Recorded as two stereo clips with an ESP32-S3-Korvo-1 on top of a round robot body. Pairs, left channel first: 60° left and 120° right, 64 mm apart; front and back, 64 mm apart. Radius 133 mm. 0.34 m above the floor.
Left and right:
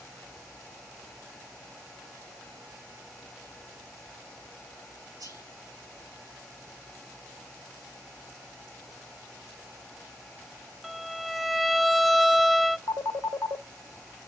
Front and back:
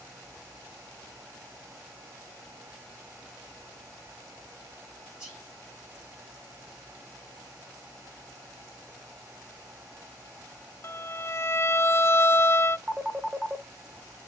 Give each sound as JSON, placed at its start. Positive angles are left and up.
{"t": 5.2, "sound": "whispering", "azimuth_deg": -105, "distance_m": 7.5}
{"t": 10.8, "sound": "a violin", "azimuth_deg": -30, "distance_m": 0.8}
{"t": 12.9, "sound": "a phone ringing", "azimuth_deg": 90, "distance_m": 1.3}